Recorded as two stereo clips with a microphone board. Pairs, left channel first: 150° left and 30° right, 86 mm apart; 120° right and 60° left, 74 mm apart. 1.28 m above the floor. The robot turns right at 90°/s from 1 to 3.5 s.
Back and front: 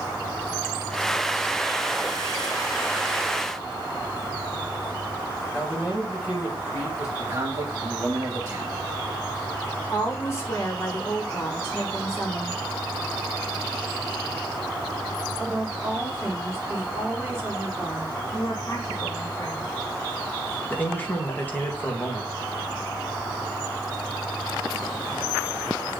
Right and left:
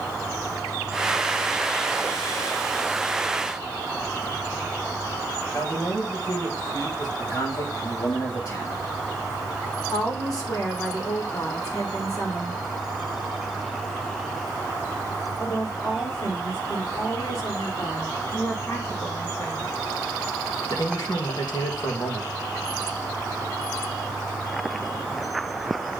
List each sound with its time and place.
5.5 s a man speaking: 110° right, 6 m
7.2 s a man speaking: 95° right, 2.5 m
9.9 s a woman speaking: 150° right, 2.5 m
15.4 s a woman speaking: 95° right, 3 m
18.3 s a woman speaking: 155° right, 2 m
20.7 s a man speaking: 140° right, 1.7 m